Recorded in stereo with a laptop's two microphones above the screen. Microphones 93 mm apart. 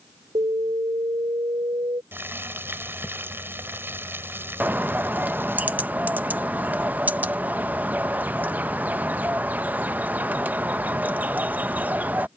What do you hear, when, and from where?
0.3 s an alarm: 80° right
2.1 s boiling: 25° right (ahead or behind)
4.6 s a bird: 20° right (ahead or behind)